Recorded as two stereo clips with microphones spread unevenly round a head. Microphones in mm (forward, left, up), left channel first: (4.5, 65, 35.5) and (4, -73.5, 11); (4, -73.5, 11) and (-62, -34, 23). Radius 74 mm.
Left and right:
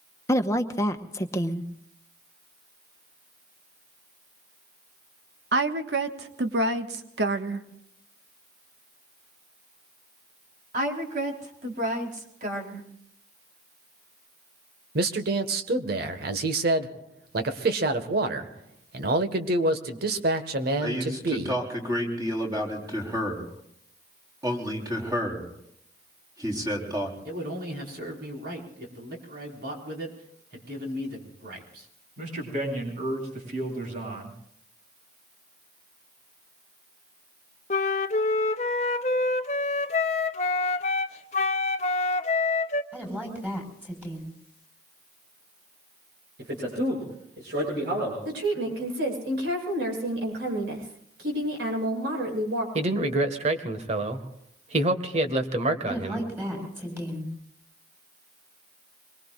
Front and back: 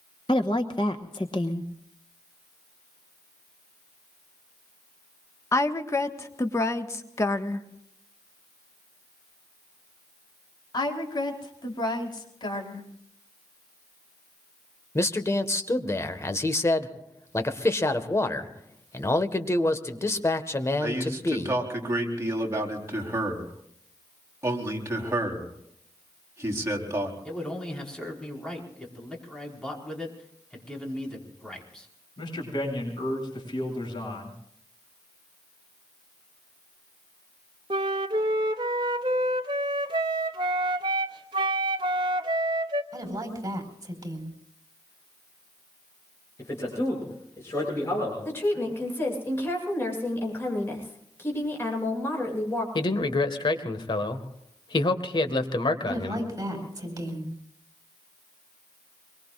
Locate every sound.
0.3 s a woman speaking: 25° left, 1.1 m
5.5 s a woman speaking: 85° right, 1.6 m
10.7 s a woman speaking: 55° right, 4 m
14.9 s a man speaking: 85° right, 1.7 m
20.8 s a man speaking: 155° right, 4 m
27.2 s a man speaking: 110° right, 5 m
32.2 s a man speaking: 55° right, 8 m
37.7 s a flute: 125° left, 0.6 m
42.9 s a woman speaking: 170° right, 5 m
46.4 s a man speaking: 85° right, 7 m
48.2 s a woman speaking: 90° right, 8.5 m
52.8 s a man speaking: 45° right, 1.8 m
55.9 s a woman speaking: 165° right, 7.5 m